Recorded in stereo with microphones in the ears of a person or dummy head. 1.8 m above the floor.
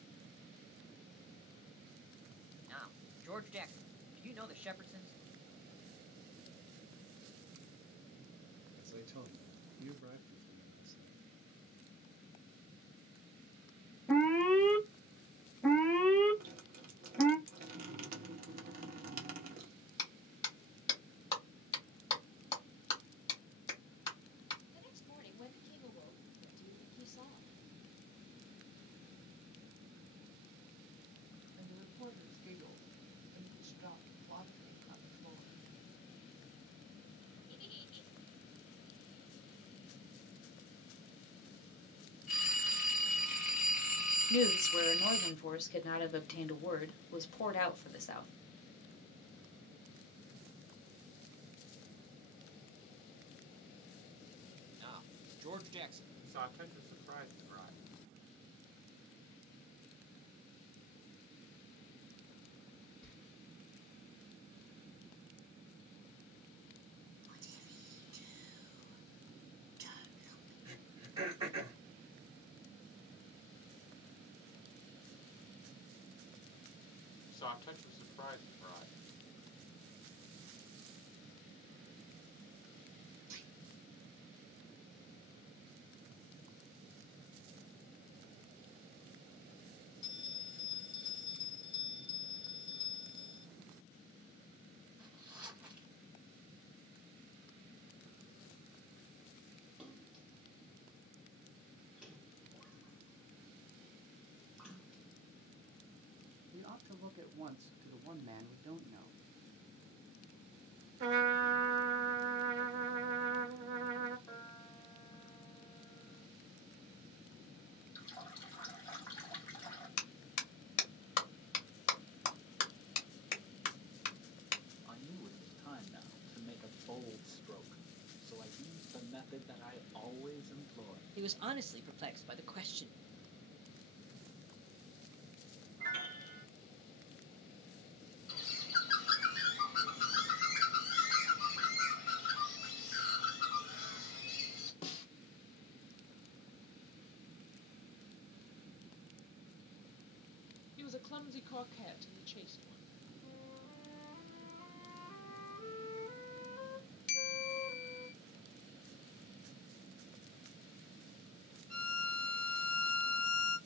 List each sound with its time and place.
2.7 s a man speaking: 5° right (ahead or behind), 0.6 m
8.8 s a man speaking: 65° right (ahead or behind), 0.9 m
14.1 s an alarm: 5° left (ahead or behind), 0.9 m
16.4 s dripping: 55° right (ahead or behind), 0.7 m
20.0 s a clap: 20° left (ahead or behind), 1.5 m
24.7 s a woman speaking: 50° left (ahead or behind), 0.8 m
31.6 s a woman speaking: 65° right (ahead or behind), 1.0 m
37.5 s a giggle: 25° left (ahead or behind), 1.4 m
42.3 s a phone ringing: 5° right (ahead or behind), 1.3 m
44.3 s a woman speaking: 55° left (ahead or behind), 0.8 m
54.8 s a man speaking: 30° right (ahead or behind), 0.5 m
56.2 s a man speaking: 55° right (ahead or behind), 0.7 m
63.0 s a door slam: 5° left (ahead or behind), 1.6 m
67.3 s whispering: 55° right (ahead or behind), 1.2 m
70.7 s throat clearing: 30° right (ahead or behind), 1.5 m
77.3 s a man speaking: 25° left (ahead or behind), 1.1 m
83.3 s a clunk: 45° right (ahead or behind), 1.0 m
90.0 s a bell: 30° left (ahead or behind), 1.2 m
95.0 s a zipper: 10° right (ahead or behind), 1.6 m
99.8 s a splash: 5° right (ahead or behind), 1.3 m
106.5 s a man speaking: 30° right (ahead or behind), 0.7 m
111.0 s a trumpet: 50° right (ahead or behind), 0.8 m
114.3 s a piano: 15° left (ahead or behind), 1.4 m
118.0 s a running tap: 15° left (ahead or behind), 1.9 m
120.0 s a clap: 60° left (ahead or behind), 0.8 m
124.8 s a man speaking: centre (ahead or behind), 0.8 m
131.2 s a man speaking: 35° right (ahead or behind), 0.5 m
135.8 s a piano: 55° right (ahead or behind), 0.7 m
138.3 s a bird: 60° left (ahead or behind), 1.0 m
144.8 s a snare drum: 40° left (ahead or behind), 0.8 m
150.8 s a woman speaking: 30° left (ahead or behind), 0.6 m
153.2 s a flute: 40° left (ahead or behind), 1.2 m
157.1 s a bell: 50° left (ahead or behind), 0.6 m
161.7 s a violin: 5° left (ahead or behind), 1.0 m